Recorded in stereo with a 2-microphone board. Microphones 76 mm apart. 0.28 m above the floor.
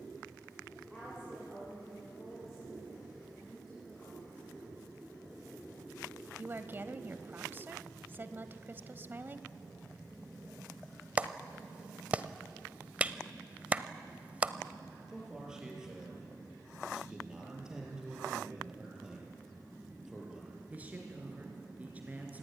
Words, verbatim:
You are gathering your crops, sir? Said Monte Cristo, smiling. So far she had failed. She did not intend to abandon her claim for one. His shift over, each man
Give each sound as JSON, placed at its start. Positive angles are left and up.
{"t": 0.9, "sound": "a woman speaking", "side_deg": -5, "distance_m": 8.0}
{"t": 6.4, "sound": "a woman speaking", "side_deg": -30, "distance_m": 1.4}
{"t": 11.2, "sound": "a clap", "side_deg": -20, "distance_m": 0.8}
{"t": 15.1, "sound": "a man speaking", "side_deg": -10, "distance_m": 6.5}
{"t": 20.7, "sound": "a man speaking", "side_deg": -20, "distance_m": 4.0}